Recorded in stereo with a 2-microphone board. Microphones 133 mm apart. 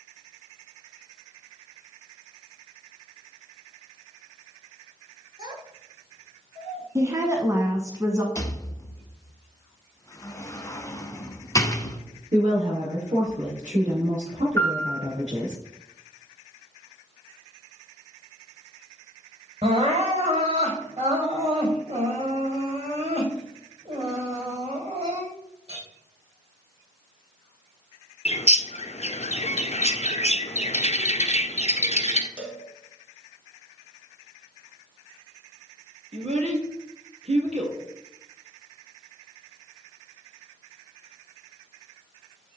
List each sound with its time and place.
5.4 s a child speaking: 30° right (ahead or behind), 2.0 m; by 6.8 s 50° right (ahead or behind), 1.4 m
7.0 s a woman speaking: 20° right (ahead or behind), 1.1 m
8.3 s a rattle: 25° left (ahead or behind), 0.8 m
12.3 s a woman speaking: 70° right (ahead or behind), 4.5 m
14.6 s a piano: 15° left (ahead or behind), 3 m
19.6 s crying: 50° right (ahead or behind), 4.5 m
25.7 s a clink: 45° right (ahead or behind), 4.5 m
28.2 s a bird: 60° left (ahead or behind), 0.8 m
32.4 s a cowbell: 10° right (ahead or behind), 1.3 m
36.1 s a child speaking: 55° right (ahead or behind), 2.5 m